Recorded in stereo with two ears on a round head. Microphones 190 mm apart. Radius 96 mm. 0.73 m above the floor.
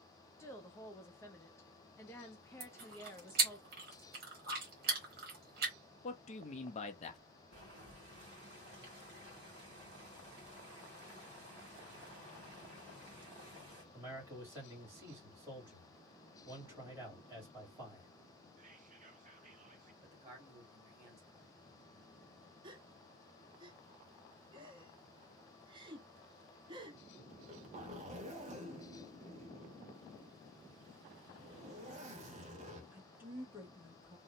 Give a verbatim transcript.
Still, the hall was effeminate, and Anne's père terrier was called... What do you mean by that? America was sending a seasoned soldier, one tried out as by fire. But the card moved in your hands. I do break my promise.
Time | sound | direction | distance
0.4 | a woman speaking | 15° left (ahead or behind) | 0.6 m
2.6 | chewing | 45° right (ahead or behind) | 1.2 m
6.0 | a man speaking | 30° left (ahead or behind) | 0.6 m
7.5 | boiling | 55° right (ahead or behind) | 1.4 m
13.9 | a man speaking | 10° right (ahead or behind) | 1.8 m
18.6 | whispering | 40° right (ahead or behind) | 0.7 m
20.0 | a man speaking | 15° right (ahead or behind) | 1.0 m
22.6 | a gasp | 20° right (ahead or behind) | 0.5 m
27.3 | a zipper | 35° right (ahead or behind) | 0.9 m
32.9 | a woman speaking | 10° right (ahead or behind) | 1.4 m